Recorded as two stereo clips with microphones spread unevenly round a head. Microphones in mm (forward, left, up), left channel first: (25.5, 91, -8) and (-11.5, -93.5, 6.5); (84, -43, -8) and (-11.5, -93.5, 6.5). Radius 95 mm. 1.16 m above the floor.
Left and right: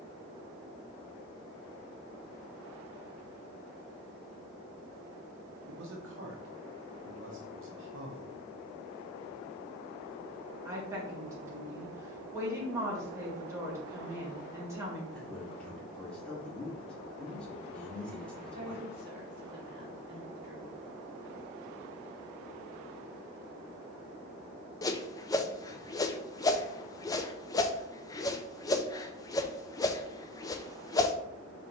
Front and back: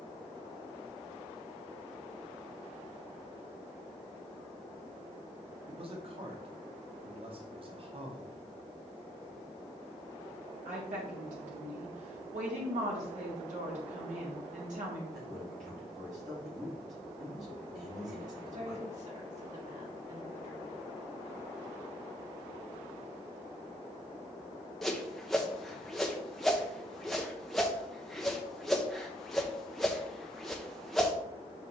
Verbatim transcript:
It was a cart, unless it was a hovel. I beckoned to Tony, waiting modestly at the door to come in and tell me. That would have accounted for its stealthy movements, and also the uneasiness of its wife. Sir, so I meant, and withdrew.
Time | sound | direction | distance
5.7 | a man speaking | 120° right | 1.1 m
10.7 | a woman speaking | straight behind | 2 m
15.1 | a man speaking | 165° left | 2.5 m
18.5 | a woman speaking | 140° right | 2.5 m
24.8 | a whoosh | 95° left | 0.5 m